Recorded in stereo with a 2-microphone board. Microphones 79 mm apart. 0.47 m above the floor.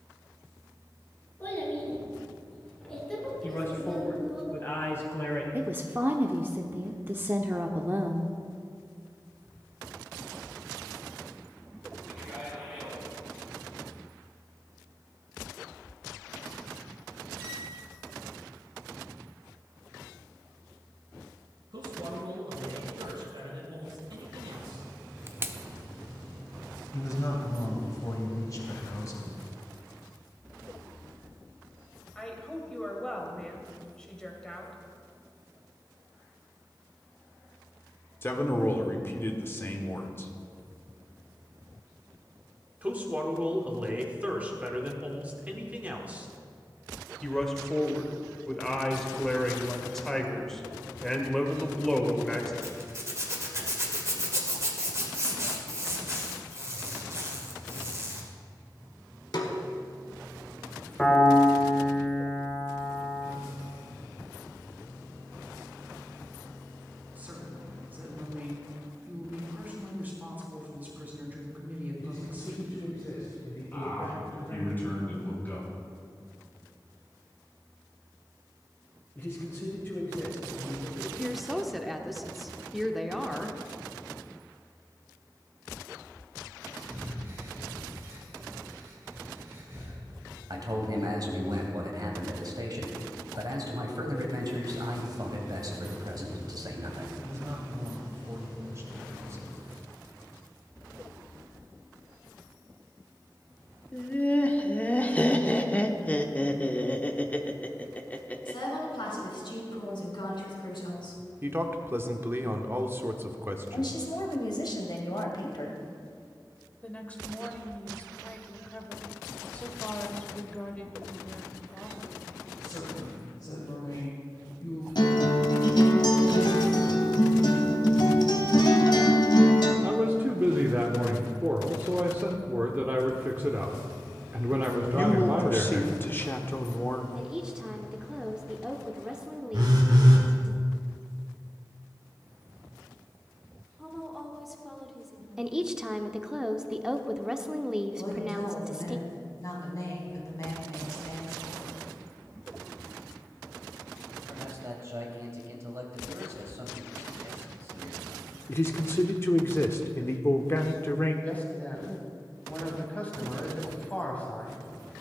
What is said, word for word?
He rushed forward with eyes glaring. It was fine of you, Cynthia, to send her up alone. It was not long before he reached the house. I hope you are well, ma'am, she jerked out. Savonarola repeated the same words. Toast water will allay thirst better than almost anything else. He rushed forward with eyes glaring like a tiger's and leveled a blow at Max. It is considered to exist. It appears so, said Athos, since here they are. I told him as we went what had happened at the station, but as to my further adventures, I thought it best for the present to say nothing. He talked pleasantly on all sorts of questions. And she's more of a musician than you are a painter. The next morning, he was quite recovered, so far as regarded the American problem. Certainly, said Lorraine. You... I was too busy that morning to quarrel, so I sent word that I would fix it up. And when I was driving by there... You proceeded to Chateau Noir. And each time at the close, the oak with rustling leaves... And each time at the close, the oak with rustling leaves well, pronounced distinct. Not the name, but the man named Stanley. Perhaps that gigantic intellect of yours has something to say. It is considered to exist in the organic terrain. Yes, one of the customers at the far side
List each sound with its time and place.
1.4 s a child speaking: 25° left (ahead or behind), 4.5 m; by 4.4 s 10° right (ahead or behind), 4 m
3.4 s a man speaking: 30° left (ahead or behind), 3 m
5.5 s a woman speaking: 25° right (ahead or behind), 0.7 m
12.1 s a man speaking: 10° right (ahead or behind), 4.5 m
17.4 s a squeak: 25° left (ahead or behind), 4 m
21.7 s a man speaking: 75° right (ahead or behind), 5 m
25.3 s a pop: 30° right (ahead or behind), 0.7 m
26.9 s a man speaking: 45° left (ahead or behind), 2.5 m
32.1 s a woman speaking: 10° left (ahead or behind), 2 m
38.2 s a man speaking: 30° left (ahead or behind), 1.3 m
42.8 s a man speaking: 20° right (ahead or behind), 1.5 m
47.2 s a man speaking: 5° left (ahead or behind), 1.4 m
52.6 s a zipper: 35° right (ahead or behind), 2.0 m
59.3 s a snare drum: 65° left (ahead or behind), 1.6 m
61.0 s a piano: 15° left (ahead or behind), 2 m
67.2 s a woman speaking: 20° right (ahead or behind), 3.5 m
72.0 s a man speaking: 45° left (ahead or behind), 2.5 m
73.7 s a man speaking: 25° left (ahead or behind), 5.5 m
79.2 s a man speaking: 25° left (ahead or behind), 2 m
81.0 s a woman speaking: centre (ahead or behind), 1.0 m
86.9 s breathing: 35° right (ahead or behind), 4 m
90.5 s a man speaking: 55° right (ahead or behind), 2 m
97.2 s a man speaking: 35° right (ahead or behind), 3 m
103.9 s laughter: 20° left (ahead or behind), 0.8 m
108.5 s a woman speaking: 80° left, 4.5 m
111.4 s a man speaking: 30° right (ahead or behind), 0.9 m
113.7 s a woman speaking: 65° left (ahead or behind), 2 m
116.8 s a woman speaking: 15° left (ahead or behind), 1.4 m
122.6 s a woman speaking: 55° left (ahead or behind), 2 m
125.0 s a guitar: 70° left (ahead or behind), 1.6 m
129.8 s a man speaking: 25° right (ahead or behind), 0.9 m
134.9 s a man speaking: 25° left (ahead or behind), 0.9 m
137.2 s a woman speaking: 10° right (ahead or behind), 0.9 m
139.5 s a phone buzzing: 65° right (ahead or behind), 2.5 m
143.8 s a woman speaking: centre (ahead or behind), 1.5 m
145.4 s a woman speaking: 10° right (ahead or behind), 0.7 m
148.0 s a woman speaking: 45° left (ahead or behind), 3.5 m
154.3 s a man speaking: 35° right (ahead or behind), 2 m
158.5 s a man speaking: 30° left (ahead or behind), 0.8 m
161.2 s a man speaking: 20° left (ahead or behind), 2.5 m